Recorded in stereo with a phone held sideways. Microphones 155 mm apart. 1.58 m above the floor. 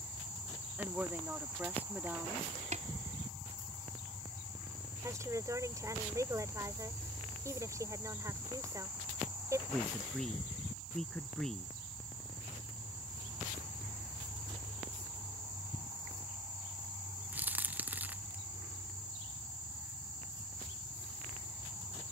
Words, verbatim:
And were they not oppressed, madame? As to resorting to any legal advisor, even if she had known how to do so, it... We could breathe. We could breathe.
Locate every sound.
0.8 s a woman speaking: 10° right (ahead or behind)
2.7 s tapping: 55° right (ahead or behind)
5.0 s a woman speaking: 20° right (ahead or behind)
9.7 s a man speaking: 5° left (ahead or behind)
17.3 s a crack: 10° right (ahead or behind)